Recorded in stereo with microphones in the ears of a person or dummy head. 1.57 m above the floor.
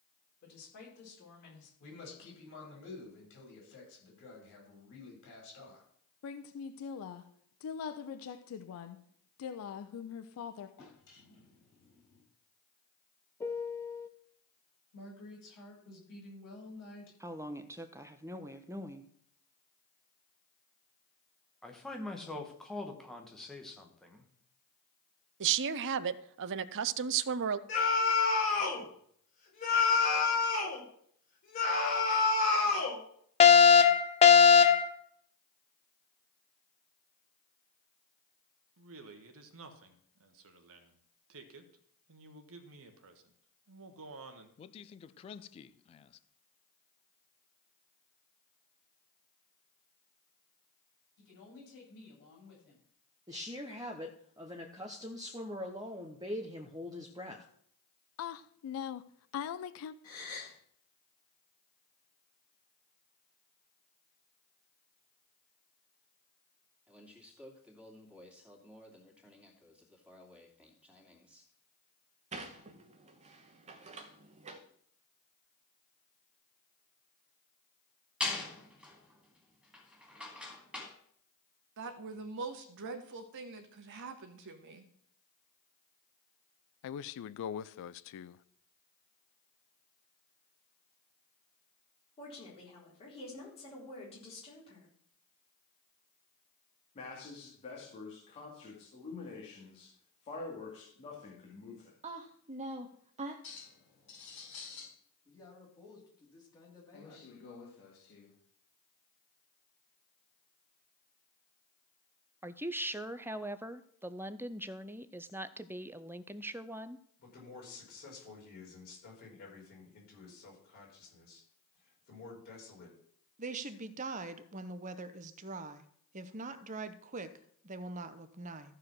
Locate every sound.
0.4 s a woman speaking: 55° left (ahead or behind), 4.5 m; by 1.7 s 65° left (ahead or behind), 5 m
1.8 s a man speaking: 65° left (ahead or behind), 5.5 m
6.2 s a woman speaking: 70° left (ahead or behind), 0.8 m
10.8 s a drawer: 60° left (ahead or behind), 7 m
13.4 s a piano: 10° left (ahead or behind), 0.6 m
14.9 s a woman speaking: 65° left (ahead or behind), 7.5 m
17.2 s a woman speaking: 20° right (ahead or behind), 1.0 m
21.6 s a man speaking: 5° left (ahead or behind), 1.2 m
25.4 s a woman speaking: 65° right (ahead or behind), 0.6 m
27.7 s a scream: 45° left (ahead or behind), 5 m
33.4 s a fire alarm: 35° left (ahead or behind), 0.9 m
38.8 s a man speaking: 80° right, 1.5 m
44.6 s a man speaking: 25° left (ahead or behind), 0.8 m
51.2 s a woman speaking: 65° left (ahead or behind), 6.5 m
53.3 s a woman speaking: 25° right (ahead or behind), 1.0 m
58.2 s a woman speaking: 70° left (ahead or behind), 0.6 m
60.0 s a gasp: 45° left (ahead or behind), 8 m
66.9 s a man speaking: 10° right (ahead or behind), 2.5 m
72.3 s a sliding door: 25° right (ahead or behind), 1.1 m
78.2 s a door slam: centre (ahead or behind), 3.5 m
81.8 s a woman speaking: 55° right (ahead or behind), 1.3 m
86.8 s a man speaking: 65° left (ahead or behind), 0.6 m
92.2 s a woman speaking: 35° left (ahead or behind), 4 m
97.0 s a man speaking: 35° left (ahead or behind), 2.5 m
102.0 s a woman speaking: 25° right (ahead or behind), 0.8 m
103.4 s a clink: 40° left (ahead or behind), 6 m
105.2 s a man speaking: 25° left (ahead or behind), 3.5 m
106.9 s a man speaking: 65° left (ahead or behind), 3.5 m
112.4 s a woman speaking: 15° right (ahead or behind), 0.6 m
117.2 s a man speaking: 55° left (ahead or behind), 5.5 m
123.4 s a woman speaking: 45° right (ahead or behind), 0.9 m